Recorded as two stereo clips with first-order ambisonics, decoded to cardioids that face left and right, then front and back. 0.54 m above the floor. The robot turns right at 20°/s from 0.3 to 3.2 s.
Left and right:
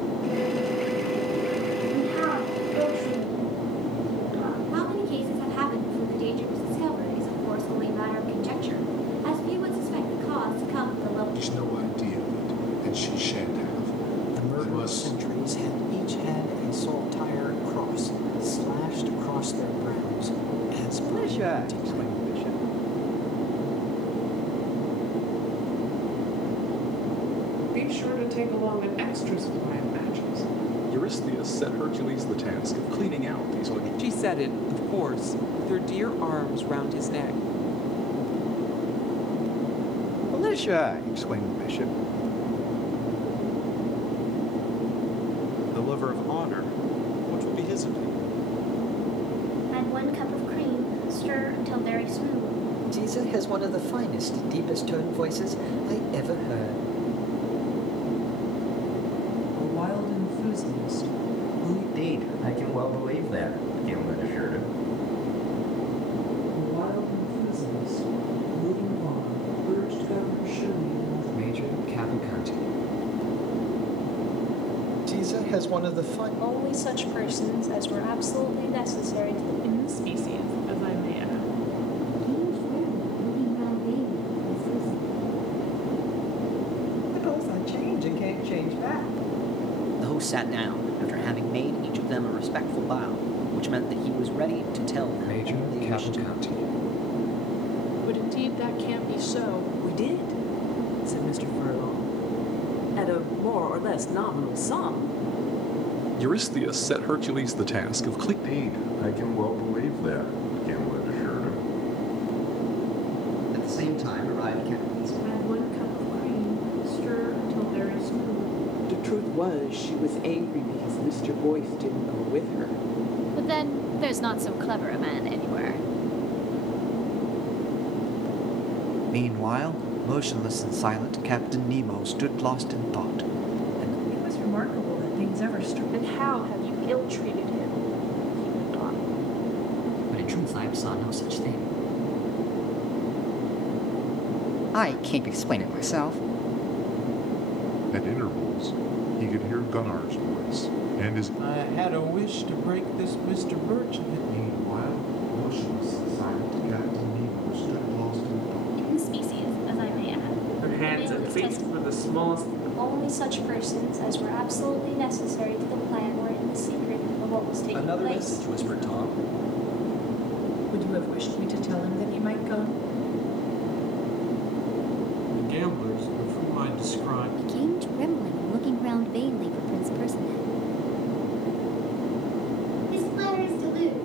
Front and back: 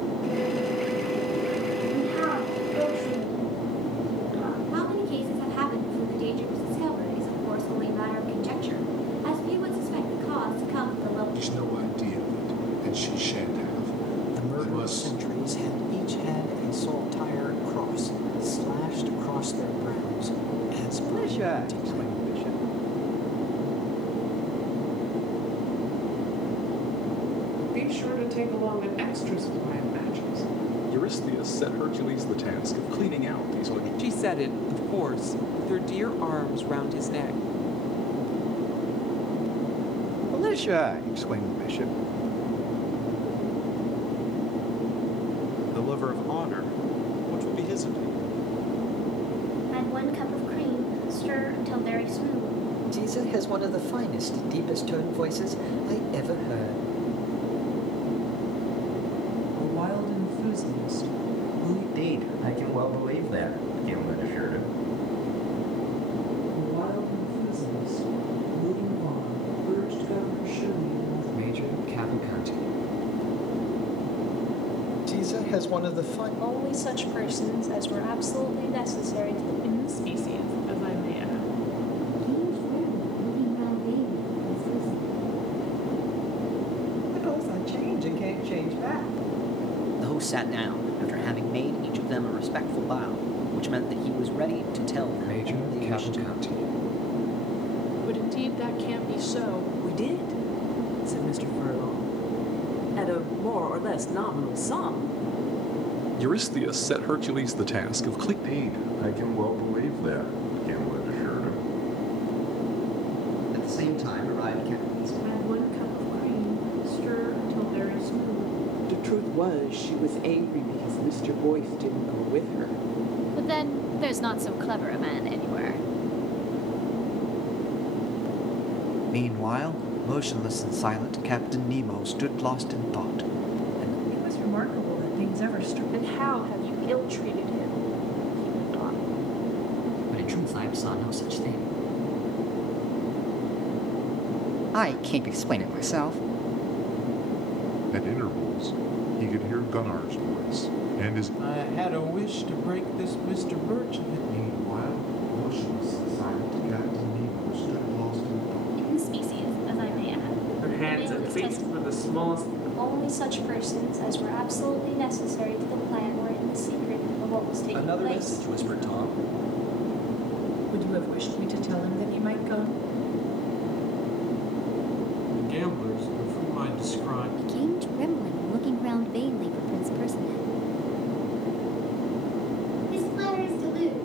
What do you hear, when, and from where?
1.9 s a woman speaking: 140° right, 6.5 m; by 4.6 s 115° right, 6.5 m
4.7 s a woman speaking: 140° right, 8 m
11.3 s a man speaking: 135° left, 4 m
14.3 s a man speaking: 60° left, 2 m
21.1 s a man speaking: 125° right, 0.8 m
27.7 s a woman speaking: 130° right, 9 m
30.9 s a man speaking: 10° right, 1.3 m
34.0 s a woman speaking: 50° left, 1.1 m
40.3 s a man speaking: 150° left, 0.7 m
45.7 s a man speaking: 55° left, 1.0 m
49.7 s a woman speaking: 125° right, 4 m
52.9 s a man speaking: 140° right, 1.9 m
59.6 s a woman speaking: 155° left, 4 m
62.0 s a man speaking: 175° right, 4.5 m
66.5 s a woman speaking: 150° right, 9.5 m
71.3 s a man speaking: straight behind, 5 m
75.1 s a man speaking: 45° right, 1.8 m
76.4 s a woman speaking: 70° left, 3 m
79.6 s a woman speaking: 70° right, 1.5 m
82.1 s a woman speaking: 160° right, 5.5 m
87.1 s a woman speaking: 110° left, 3 m
90.0 s a man speaking: 105° right, 1.0 m
95.2 s a man speaking: 105° left, 2.5 m
98.1 s a woman speaking: 80° left, 2 m
99.8 s a woman speaking: 80° left, 1.6 m
106.2 s a man speaking: 145° right, 0.7 m
108.4 s a man speaking: 140° left, 4 m
113.5 s a man speaking: 150° right, 7.5 m
115.2 s a woman speaking: straight behind, 5 m
118.9 s a woman speaking: 165° left, 1.1 m
123.4 s a woman speaking: 120° right, 0.6 m
129.1 s a man speaking: 80° right, 1.1 m
134.1 s a woman speaking: 170° right, 3.5 m
135.9 s a woman speaking: 145° right, 1.8 m
140.1 s a man speaking: 135° right, 4 m
144.7 s a man speaking: 140° left, 0.7 m
147.9 s a man speaking: 160° right, 0.7 m
151.4 s a woman speaking: 105° right, 2.5 m
154.3 s a man speaking: 110° right, 7 m
158.8 s a woman speaking: 120° left, 4 m
160.6 s a woman speaking: 105° right, 5.5 m
162.8 s a woman speaking: 135° right, 4.5 m
167.7 s a man speaking: 160° left, 2.5 m
170.7 s a woman speaking: 145° left, 8.5 m
175.3 s a man speaking: 95° right, 4.5 m
177.4 s a woman speaking: 120° right, 0.7 m
182.9 s a woman speaking: 110° right, 9.5 m